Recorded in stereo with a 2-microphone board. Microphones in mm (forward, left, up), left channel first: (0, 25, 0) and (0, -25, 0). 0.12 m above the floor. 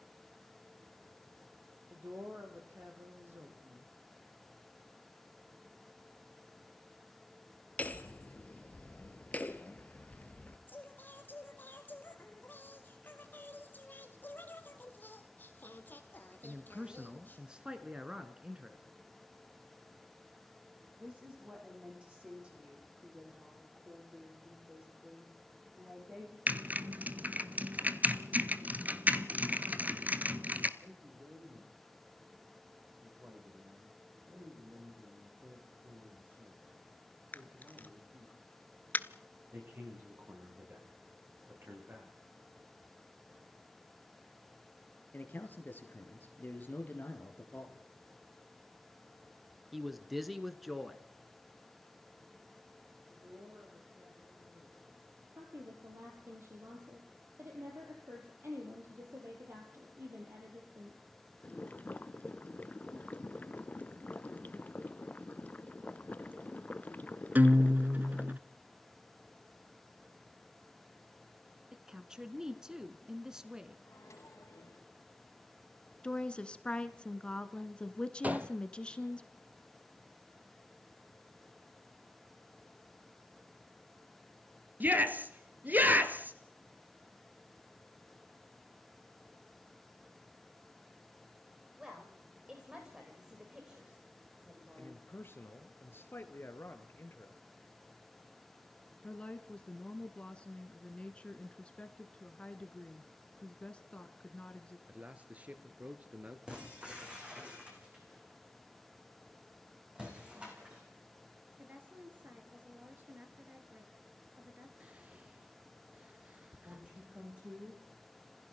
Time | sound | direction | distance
1.9 | a woman speaking | 40° right (ahead or behind) | 4.5 m
7.8 | hammering | 30° left (ahead or behind) | 1.8 m
10.7 | singing | 40° left (ahead or behind) | 2 m
16.4 | a man speaking | 15° right (ahead or behind) | 1.5 m
21.0 | a woman speaking | 25° right (ahead or behind) | 6 m
26.5 | typing on a keyboard | 30° right (ahead or behind) | 1.1 m
30.8 | a man speaking | 40° right (ahead or behind) | 7 m
37.3 | a camera shutter | 35° left (ahead or behind) | 0.9 m
39.5 | a man speaking | 45° right (ahead or behind) | 8.5 m
45.1 | a man speaking | 35° left (ahead or behind) | 3 m
49.7 | a man speaking | centre (ahead or behind) | 1.5 m
53.1 | a woman speaking | 50° right (ahead or behind) | 7 m
55.3 | a woman speaking | 55° right (ahead or behind) | 4 m
61.4 | boiling | 35° left (ahead or behind) | 0.6 m
67.3 | a guitar | 35° right (ahead or behind) | 0.6 m
71.7 | a woman speaking | 10° right (ahead or behind) | 1.2 m
73.8 | a microwave | 70° left (ahead or behind) | 4 m
76.0 | a woman speaking | 20° left (ahead or behind) | 1.2 m
78.2 | a gunshot | 30° right (ahead or behind) | 1.3 m
84.8 | a shout | 35° right (ahead or behind) | 2.5 m
91.8 | a woman speaking | 15° right (ahead or behind) | 9 m
94.8 | a man speaking | 50° left (ahead or behind) | 1.9 m
99.0 | a woman speaking | 25° left (ahead or behind) | 1.1 m
104.9 | a man speaking | 25° right (ahead or behind) | 1.8 m
106.5 | breaking glass | 20° right (ahead or behind) | 6 m
111.6 | a woman speaking | 35° right (ahead or behind) | 2.5 m
114.8 | whispering | 25° right (ahead or behind) | 1.3 m
116.6 | a woman speaking | 25° right (ahead or behind) | 8 m